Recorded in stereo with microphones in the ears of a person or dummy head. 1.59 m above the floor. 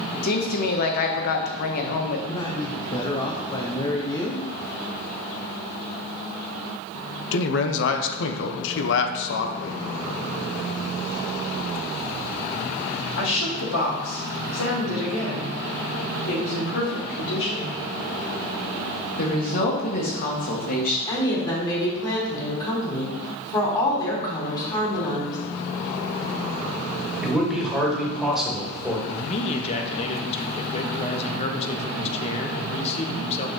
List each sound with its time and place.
0.2 s a woman speaking: 60° left (ahead or behind), 1.2 m
2.3 s a man speaking: 25° left (ahead or behind), 0.9 m
7.3 s a man speaking: 70° left (ahead or behind), 0.9 m
13.2 s a woman speaking: 80° left, 4 m
19.2 s a woman speaking: 55° left (ahead or behind), 2 m
21.1 s a woman speaking: 25° left (ahead or behind), 4 m
27.2 s a man speaking: 5° right (ahead or behind), 2.5 m
29.1 s a man speaking: 35° left (ahead or behind), 1.2 m